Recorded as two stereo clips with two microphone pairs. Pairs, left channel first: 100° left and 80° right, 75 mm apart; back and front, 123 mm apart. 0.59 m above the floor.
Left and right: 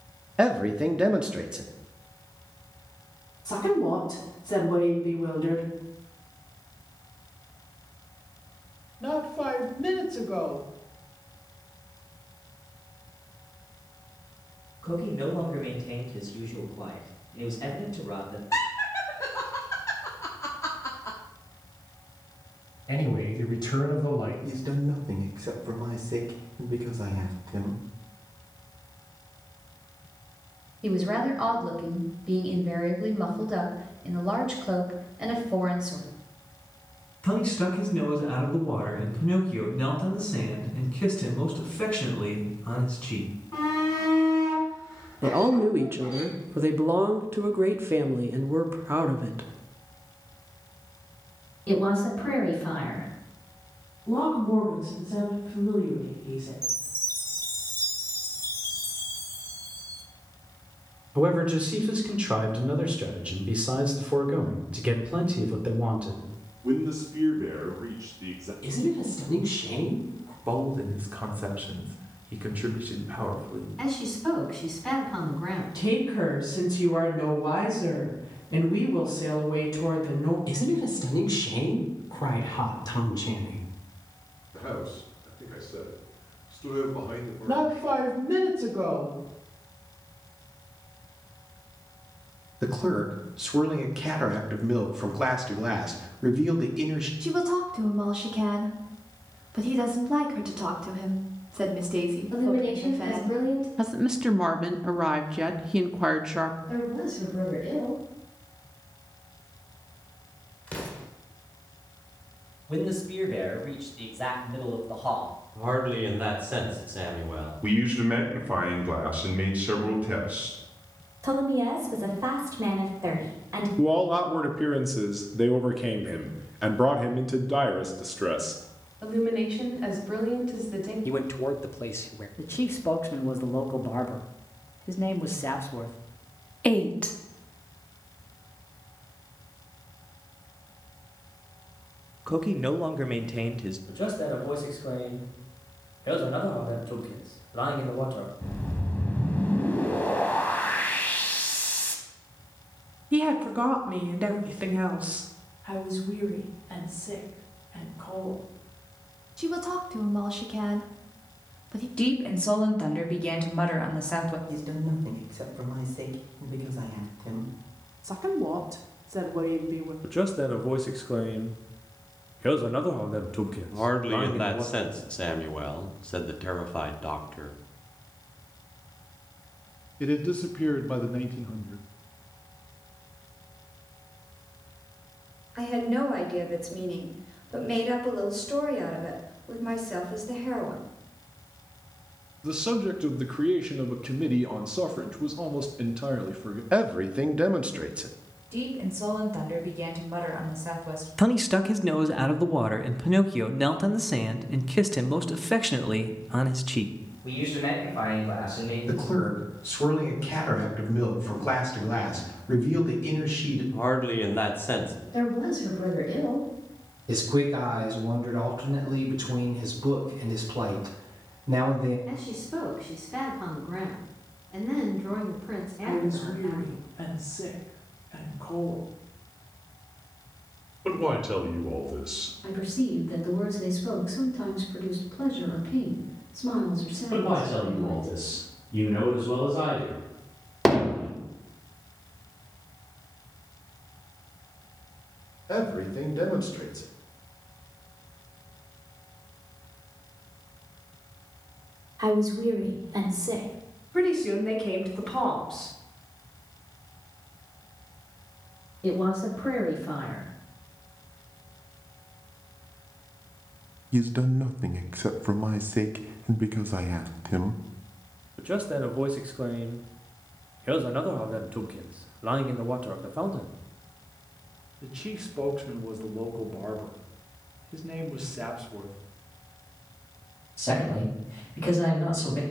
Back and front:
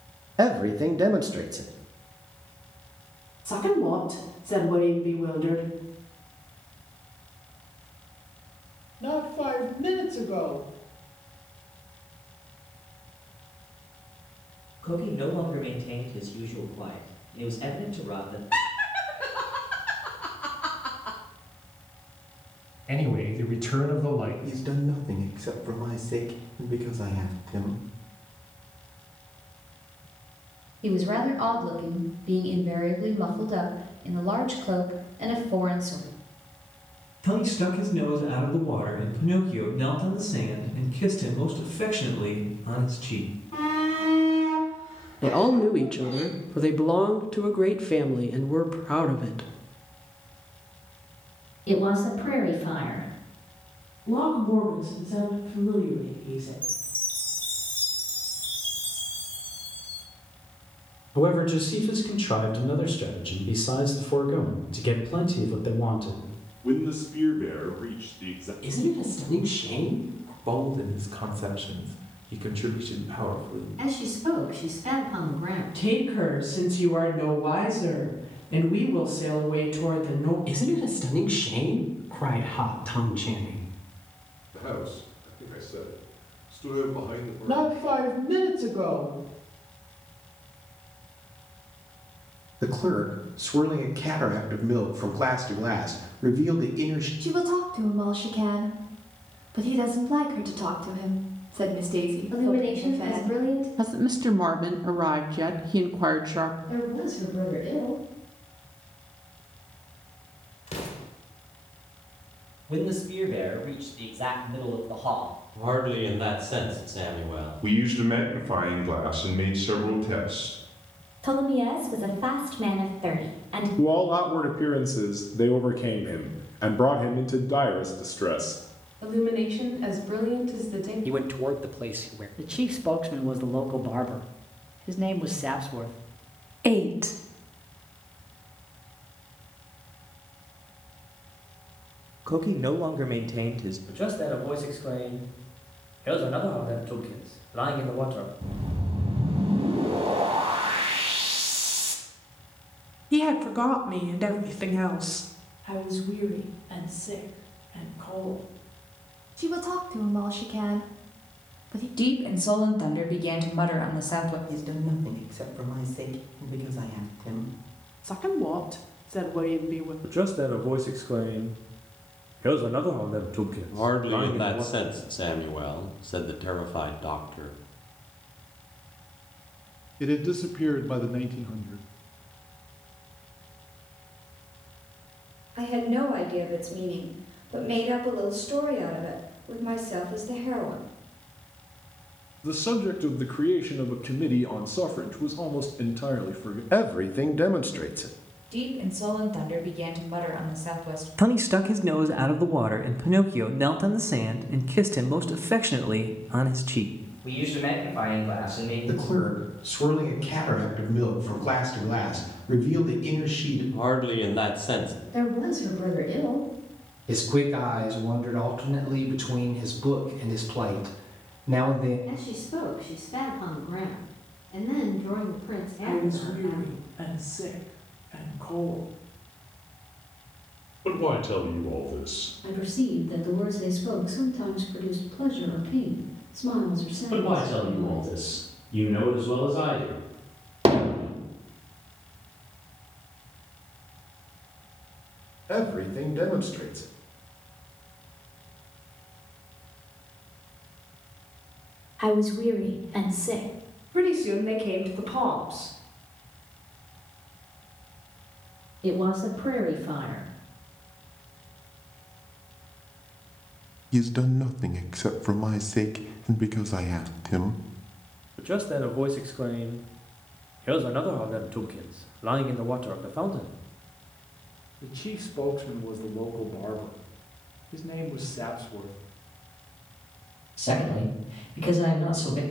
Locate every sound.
0.4 s a man speaking: 10° right, 0.6 m
3.5 s a woman speaking: 130° left, 4.5 m
9.0 s a woman speaking: 175° right, 2 m
14.8 s a man speaking: 140° left, 4.5 m
18.5 s laughter: 110° left, 1.0 m
22.9 s a man speaking: 95° left, 3 m
24.4 s a man speaking: 50° right, 1.5 m
30.8 s a woman speaking: straight ahead, 2.5 m
37.2 s a man speaking: 175° left, 4.5 m
43.5 s a shout: 145° left, 4.5 m
45.2 s a woman speaking: 100° right, 0.7 m
51.7 s a woman speaking: 165° left, 5 m
54.1 s a woman speaking: 150° left, 3.5 m
56.6 s a chime: 115° left, 1.4 m
61.1 s a man speaking: 150° right, 1.8 m
66.6 s a man speaking: 105° right, 1.4 m
68.6 s a woman speaking: 130° left, 4.5 m
70.4 s a man speaking: 15° right, 1.5 m
73.8 s a woman speaking: 10° left, 3.5 m
75.7 s a woman speaking: 135° left, 5 m
80.5 s a woman speaking: 100° left, 2 m
84.5 s a man speaking: 125° left, 4 m
87.5 s a woman speaking: 25° right, 2 m
92.6 s a man speaking: 5° right, 1.3 m
97.2 s a woman speaking: 5° right, 1.3 m
102.3 s a woman speaking: 110° left, 4 m
103.8 s a woman speaking: 5° right, 0.6 m
106.7 s a woman speaking: straight behind, 3 m
110.7 s an explosion: 170° left, 1.7 m
112.7 s a man speaking: 15° left, 4 m
115.5 s a man speaking: 15° right, 1.7 m
117.6 s a man speaking: 15° right, 1.8 m
121.2 s a woman speaking: 35° right, 2.5 m
123.8 s a man speaking: 165° right, 0.7 m
129.0 s a woman speaking: straight ahead, 3 m
131.1 s a man speaking: 65° left, 0.8 m
132.4 s a man speaking: 75° left, 1.0 m
136.6 s a woman speaking: 45° left, 0.8 m
142.3 s a man speaking: 5° right, 0.6 m
143.9 s a man speaking: 100° left, 2 m
148.4 s a whoosh: 35° left, 1.0 m
153.1 s a woman speaking: 100° right, 1.0 m
155.6 s a woman speaking: 160° left, 3.5 m
159.4 s a woman speaking: 10° right, 0.9 m
162.0 s a woman speaking: 170° left, 1.3 m
164.5 s a man speaking: 55° right, 3 m
168.0 s a woman speaking: 100° right, 1.1 m
170.0 s a man speaking: 20° left, 0.6 m
173.7 s a man speaking: 170° left, 0.9 m
180.0 s a man speaking: 110° left, 0.6 m
185.6 s a woman speaking: 15° left, 2.5 m
192.4 s a man speaking: 140° right, 0.6 m
196.7 s a man speaking: 130° right, 0.6 m
198.5 s a woman speaking: 25° right, 2.0 m
201.2 s a man speaking: 10° left, 0.6 m
207.2 s a man speaking: 120° left, 3 m
208.9 s a man speaking: 155° left, 4 m
213.7 s a man speaking: 155° left, 1.0 m
215.1 s a woman speaking: 120° left, 4.5 m
217.1 s a man speaking: 60° right, 2 m
222.1 s a woman speaking: 175° right, 1.4 m
225.8 s a woman speaking: 125° left, 1.2 m
230.8 s a man speaking: 160° right, 1.9 m
232.4 s a woman speaking: 155° left, 5 m
237.1 s a man speaking: 150° left, 4 m
240.7 s hammering: 10° left, 1.5 m
245.5 s a man speaking: 110° left, 2.5 m
252.0 s a woman speaking: 85° right, 1.7 m
253.9 s a woman speaking: 20° left, 3.5 m
258.8 s a woman speaking: 30° left, 2 m
263.9 s a man speaking: 85° right, 0.6 m
268.4 s a man speaking: 60° right, 0.8 m
274.8 s a man speaking: 155° right, 1.4 m
280.6 s a man speaking: 155° left, 4.5 m